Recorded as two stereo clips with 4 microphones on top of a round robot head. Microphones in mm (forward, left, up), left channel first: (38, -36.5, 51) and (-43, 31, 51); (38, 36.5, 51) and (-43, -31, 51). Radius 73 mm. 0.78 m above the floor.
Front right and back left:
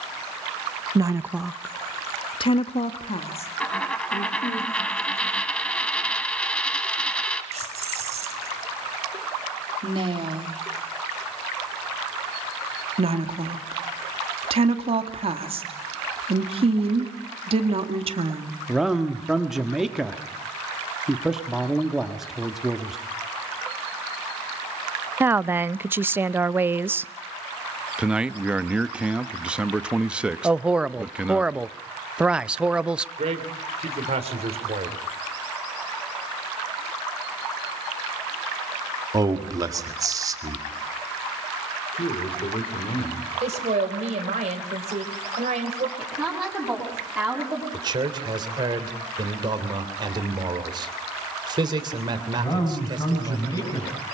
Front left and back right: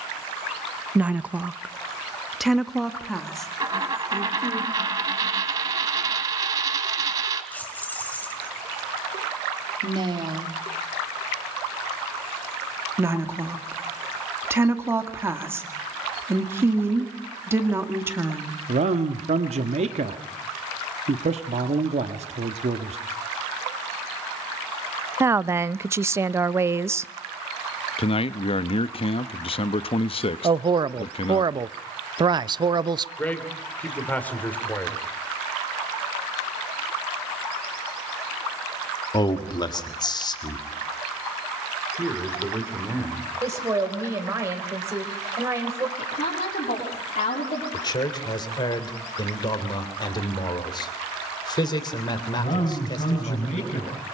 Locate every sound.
0.9 s a woman speaking: 150° left, 0.6 m; by 4.6 s 45° right, 2.5 m
3.6 s a dropped coin: 115° right, 0.7 m
7.5 s keys jangling: 115° left, 3 m
9.8 s a woman speaking: 175° left, 2 m
13.0 s a woman speaking: 155° left, 2 m
18.7 s a man speaking: 135° right, 1.2 m
25.2 s a woman speaking: 175° right, 0.5 m
28.0 s a man speaking: 60° left, 0.7 m
30.4 s a man speaking: 145° right, 0.5 m
33.2 s a man speaking: 115° left, 3 m
39.1 s a man speaking: 85° left, 2.0 m
42.0 s a man speaking: 70° right, 3 m
43.4 s a woman speaking: 155° left, 3.5 m
46.0 s a woman speaking: 55° left, 7 m
47.7 s a man speaking: 90° left, 2.5 m
52.4 s a man speaking: 15° left, 7 m